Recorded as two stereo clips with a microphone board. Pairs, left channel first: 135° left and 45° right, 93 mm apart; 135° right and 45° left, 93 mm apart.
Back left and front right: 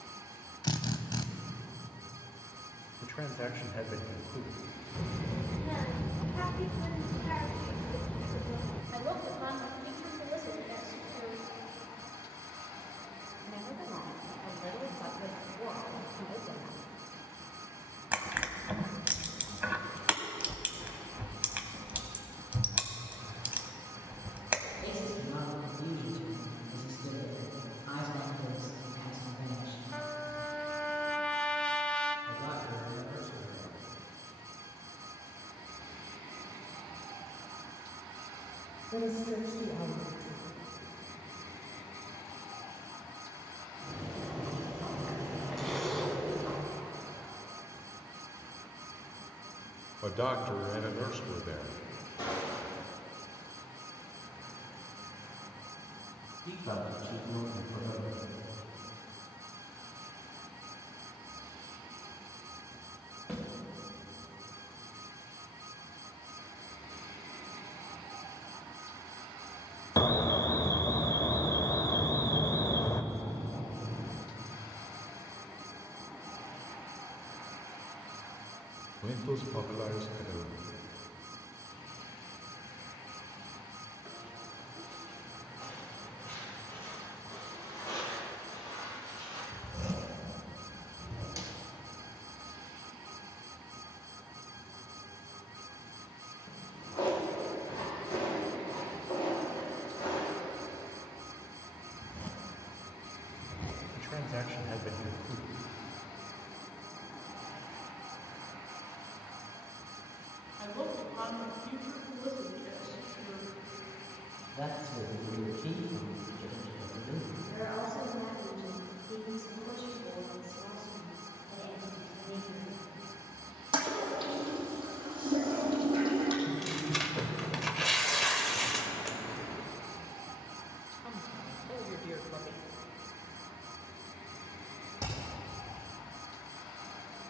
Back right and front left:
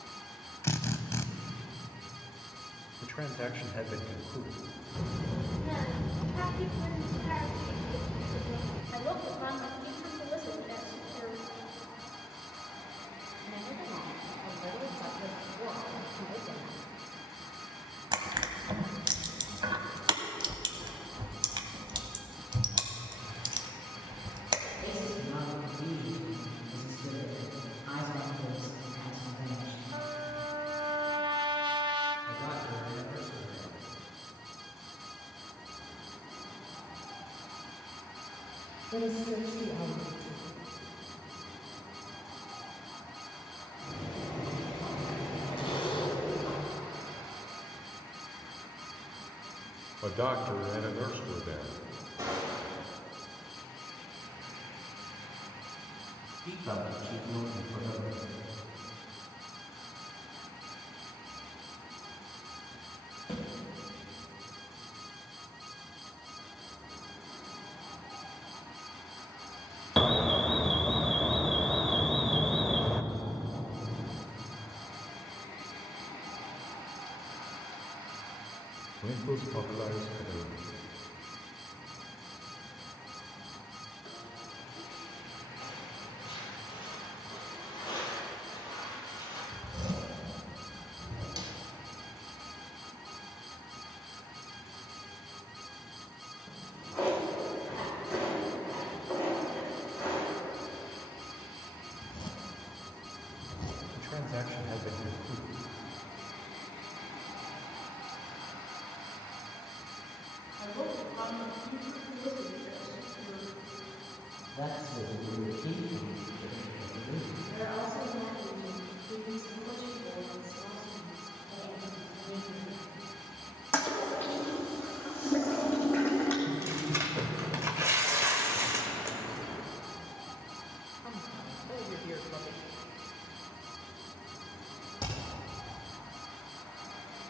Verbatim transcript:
The transaction had been concluded. Then, Kathy Flynn's parachute hit the building. I woke with my feet to the blizzard at security. Never mind a little Douglas squirrel who lived in them. Faces can rattle confusion to me as he stood there, eyes backwards, hands on the bench. Forgot your anniversary party. Let us stretch the hour or two. A doctor and a nurse were there. He felt she'd broken for her. Cuentos Populares Catalán. The transaction had been concluded. I woke to find my future felicity at security. That's where the weird key from didn't fit the room. There are also map agent Davies English boys lawsuits that ended later. Come, Tony, hold your beer, Fluffy.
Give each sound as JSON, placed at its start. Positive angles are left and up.
{"t": 0.6, "sound": "a drill", "azimuth_deg": 170, "distance_m": 0.7}
{"t": 3.0, "sound": "a man speaking", "azimuth_deg": 160, "distance_m": 1.0}
{"t": 5.0, "sound": "a child speaking", "azimuth_deg": 160, "distance_m": 0.5}
{"t": 8.9, "sound": "a woman speaking", "azimuth_deg": -85, "distance_m": 1.7}
{"t": 13.5, "sound": "a woman speaking", "azimuth_deg": 70, "distance_m": 1.2}
{"t": 18.1, "sound": "crushing", "azimuth_deg": 25, "distance_m": 0.9}
{"t": 24.8, "sound": "a man speaking", "azimuth_deg": 165, "distance_m": 5.5}
{"t": 29.9, "sound": "a trumpet", "azimuth_deg": 55, "distance_m": 0.7}
{"t": 32.3, "sound": "a man speaking", "azimuth_deg": -80, "distance_m": 4.0}
{"t": 38.9, "sound": "a woman speaking", "azimuth_deg": 180, "distance_m": 1.2}
{"t": 43.8, "sound": "boiling", "azimuth_deg": -130, "distance_m": 4.0}
{"t": 45.6, "sound": "a zipper", "azimuth_deg": -140, "distance_m": 1.5}
{"t": 50.0, "sound": "a man speaking", "azimuth_deg": 60, "distance_m": 1.0}
{"t": 52.2, "sound": "a gunshot", "azimuth_deg": 100, "distance_m": 4.5}
{"t": 56.5, "sound": "a man speaking", "azimuth_deg": 115, "distance_m": 3.0}
{"t": 63.3, "sound": "a thud", "azimuth_deg": -140, "distance_m": 4.0}
{"t": 70.0, "sound": "an alarm", "azimuth_deg": 140, "distance_m": 0.6}
{"t": 79.0, "sound": "a man speaking", "azimuth_deg": -145, "distance_m": 0.9}
{"t": 84.0, "sound": "footsteps", "azimuth_deg": -115, "distance_m": 3.0}
{"t": 89.5, "sound": "a zipper", "azimuth_deg": 10, "distance_m": 2.5}
{"t": 91.4, "sound": "a snare drum", "azimuth_deg": 10, "distance_m": 1.5}
{"t": 96.5, "sound": "a drawer", "azimuth_deg": 160, "distance_m": 5.0}
{"t": 101.9, "sound": "a zipper", "azimuth_deg": -155, "distance_m": 1.0}
{"t": 104.0, "sound": "a man speaking", "azimuth_deg": 35, "distance_m": 1.5}
{"t": 110.6, "sound": "a woman speaking", "azimuth_deg": -145, "distance_m": 3.5}
{"t": 114.5, "sound": "a woman speaking", "azimuth_deg": -150, "distance_m": 1.6}
{"t": 117.5, "sound": "a woman speaking", "azimuth_deg": 180, "distance_m": 4.5}
{"t": 123.7, "sound": "a toilet flushing", "azimuth_deg": -70, "distance_m": 2.5}
{"t": 126.5, "sound": "tearing paper", "azimuth_deg": 50, "distance_m": 1.5}
{"t": 131.0, "sound": "a man speaking", "azimuth_deg": -115, "distance_m": 1.0}
{"t": 135.0, "sound": "hammering", "azimuth_deg": -100, "distance_m": 5.5}